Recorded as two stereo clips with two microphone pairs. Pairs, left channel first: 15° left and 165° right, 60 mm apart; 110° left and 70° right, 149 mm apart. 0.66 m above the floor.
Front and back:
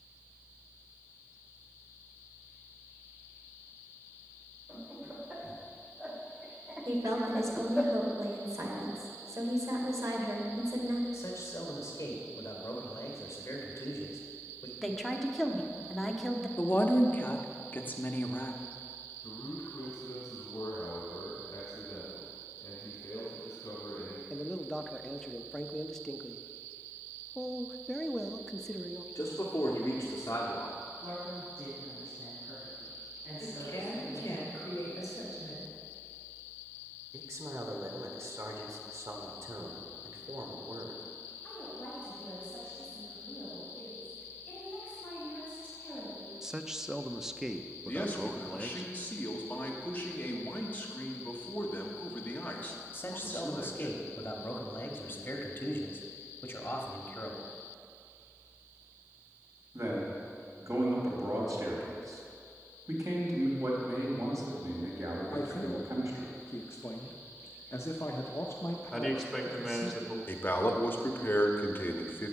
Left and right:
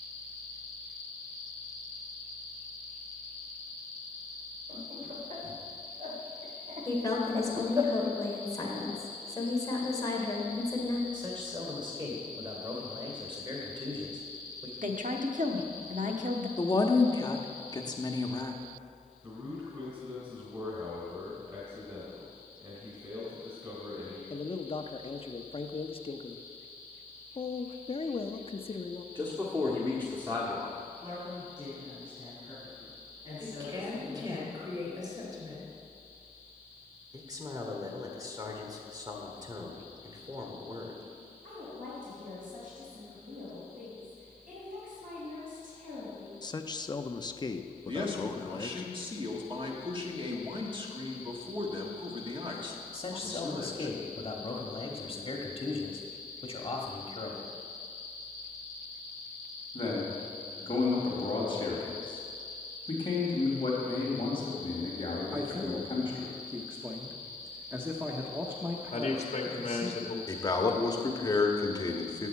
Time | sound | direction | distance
4.7 | laughter | 95° right | 2.5 m
6.8 | a woman speaking | 175° left | 2 m
11.1 | a man speaking | 15° right | 2.5 m
14.8 | a woman speaking | 70° right | 1.1 m
16.6 | a woman speaking | 60° left | 1.0 m
19.2 | a man speaking | 5° right | 2.5 m
24.3 | a man speaking | 90° left | 0.6 m
29.1 | a man speaking | 5° right | 1.5 m
31.0 | a woman speaking | 130° right | 4.5 m
33.4 | a woman speaking | 10° right | 3.5 m
37.1 | a man speaking | 135° right | 1.6 m
41.4 | a woman speaking | 50° right | 4.5 m
46.4 | a man speaking | 120° left | 0.5 m
47.9 | a man speaking | 30° right | 1.5 m
52.9 | a man speaking | 65° left | 1.1 m
59.7 | a man speaking | 165° left | 3.5 m
65.3 | a man speaking | straight ahead | 0.7 m
68.9 | a man speaking | 110° left | 1.4 m
70.3 | a man speaking | 55° left | 1.1 m